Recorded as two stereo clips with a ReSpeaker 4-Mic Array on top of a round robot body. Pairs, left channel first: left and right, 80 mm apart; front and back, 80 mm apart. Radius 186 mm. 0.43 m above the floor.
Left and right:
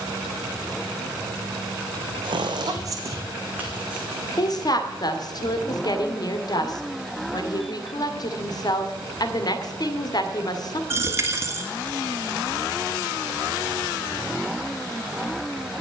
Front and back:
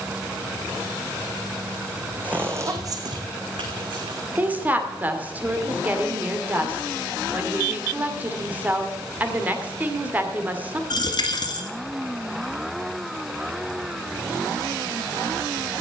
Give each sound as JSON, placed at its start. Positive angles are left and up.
{"t": 2.2, "sound": "footsteps", "azimuth_deg": -105, "distance_m": 1.6}
{"t": 4.4, "sound": "a woman speaking", "azimuth_deg": 110, "distance_m": 2.0}
{"t": 10.9, "sound": "a dropped coin", "azimuth_deg": -30, "distance_m": 1.5}